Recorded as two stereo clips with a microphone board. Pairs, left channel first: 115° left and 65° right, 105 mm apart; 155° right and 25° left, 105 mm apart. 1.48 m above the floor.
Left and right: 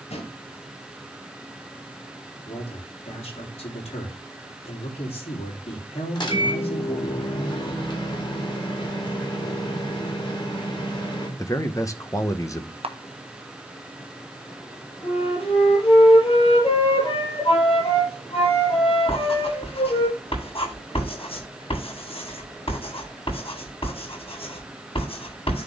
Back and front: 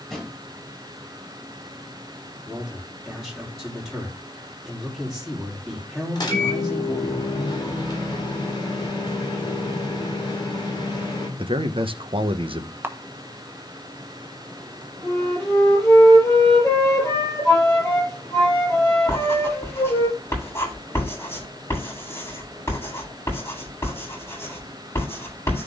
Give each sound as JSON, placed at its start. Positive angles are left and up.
{"t": 0.1, "sound": "a drawer", "azimuth_deg": 120, "distance_m": 5.0}
{"t": 2.5, "sound": "a man speaking", "azimuth_deg": 120, "distance_m": 4.0}
{"t": 6.2, "sound": "a microwave", "azimuth_deg": 155, "distance_m": 3.5}
{"t": 11.4, "sound": "a man speaking", "azimuth_deg": 55, "distance_m": 1.1}
{"t": 12.8, "sound": "a camera shutter", "azimuth_deg": -45, "distance_m": 1.1}
{"t": 15.0, "sound": "a flute", "azimuth_deg": 140, "distance_m": 6.5}
{"t": 19.1, "sound": "writing", "azimuth_deg": 140, "distance_m": 9.5}